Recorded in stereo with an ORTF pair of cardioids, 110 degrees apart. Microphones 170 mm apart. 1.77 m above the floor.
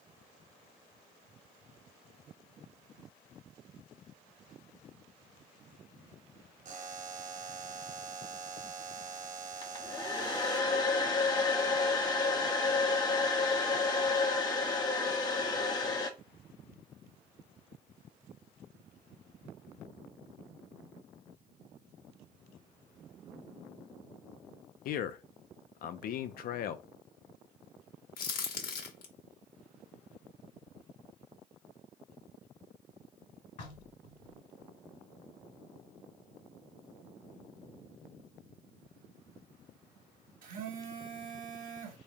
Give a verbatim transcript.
Here, I'm being trailed.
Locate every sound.
6.7 s a buzzer: 50° right, 0.8 m
9.6 s a hair dryer: 25° left, 0.9 m
24.9 s a man speaking: 60° left, 0.6 m
28.2 s a crack: 60° left, 1.2 m
33.6 s knocking: 50° left, 1.6 m
40.4 s a phone buzzing: 60° right, 1.8 m